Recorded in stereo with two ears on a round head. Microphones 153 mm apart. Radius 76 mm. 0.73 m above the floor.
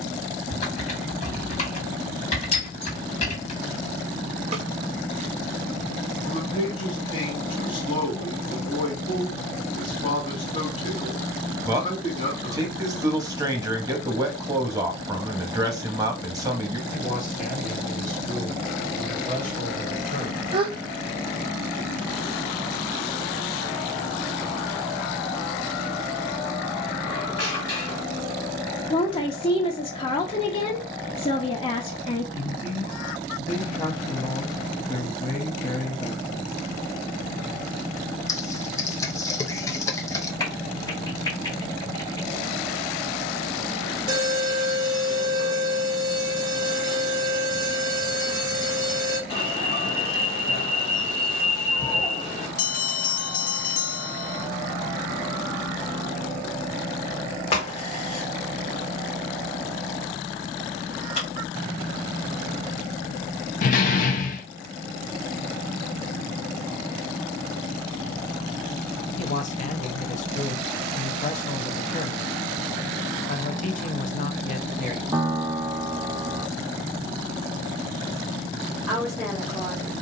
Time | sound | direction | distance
0.5 | typing on a keyboard | 40° left (ahead or behind) | 1.8 m
2.5 | breaking glass | 35° left (ahead or behind) | 1.2 m
4.5 | a snare drum | 40° right (ahead or behind) | 0.6 m
6.2 | a man speaking | 30° left (ahead or behind) | 1.8 m
11.7 | a man speaking | 20° right (ahead or behind) | 0.9 m
16.9 | a man speaking | 45° left (ahead or behind) | 1.8 m
20.5 | a gasp | 30° right (ahead or behind) | 0.6 m
27.1 | a squeak | 25° left (ahead or behind) | 1.9 m
28.9 | a woman speaking | 30° left (ahead or behind) | 0.6 m
32.4 | a man speaking | 25° left (ahead or behind) | 0.8 m
38.3 | typing on a keyboard | 15° left (ahead or behind) | 0.6 m
40.4 | a crack | 20° left (ahead or behind) | 1.2 m
44.1 | an alarm | 25° right (ahead or behind) | 0.9 m
49.3 | an alarm | 30° left (ahead or behind) | 1.0 m
52.6 | a bell | 45° left (ahead or behind) | 0.5 m
57.5 | a crack | 35° left (ahead or behind) | 1.6 m
63.6 | a door slam | 45° left (ahead or behind) | 0.6 m
69.2 | a man speaking | 45° left (ahead or behind) | 0.6 m
75.1 | a piano | 25° right (ahead or behind) | 0.7 m
78.9 | a woman speaking | centre (ahead or behind) | 1.6 m